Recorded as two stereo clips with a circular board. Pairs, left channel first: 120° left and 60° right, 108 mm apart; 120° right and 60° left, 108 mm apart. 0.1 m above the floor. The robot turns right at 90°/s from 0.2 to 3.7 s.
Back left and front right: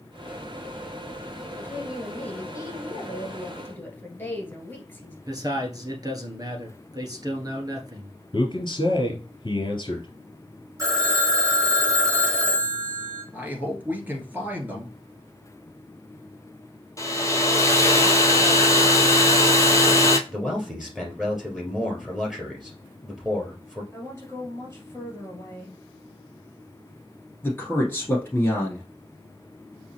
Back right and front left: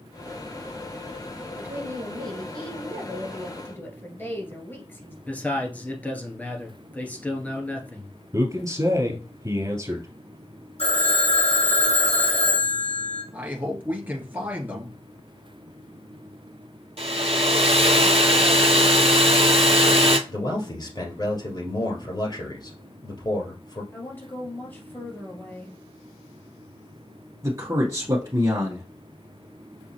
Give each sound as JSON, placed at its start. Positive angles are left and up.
{"t": 1.6, "sound": "a woman speaking", "azimuth_deg": -10, "distance_m": 1.8}
{"t": 5.3, "sound": "a man speaking", "azimuth_deg": -55, "distance_m": 1.3}
{"t": 8.3, "sound": "a man speaking", "azimuth_deg": 105, "distance_m": 2.0}
{"t": 10.8, "sound": "a phone ringing", "azimuth_deg": -115, "distance_m": 3.5}
{"t": 13.3, "sound": "a man speaking", "azimuth_deg": 0, "distance_m": 1.5}
{"t": 17.0, "sound": "a hair dryer", "azimuth_deg": 60, "distance_m": 0.7}
{"t": 20.3, "sound": "a man speaking", "azimuth_deg": -145, "distance_m": 2.0}
{"t": 23.9, "sound": "a woman speaking", "azimuth_deg": -175, "distance_m": 1.9}
{"t": 27.4, "sound": "a man speaking", "azimuth_deg": 70, "distance_m": 1.2}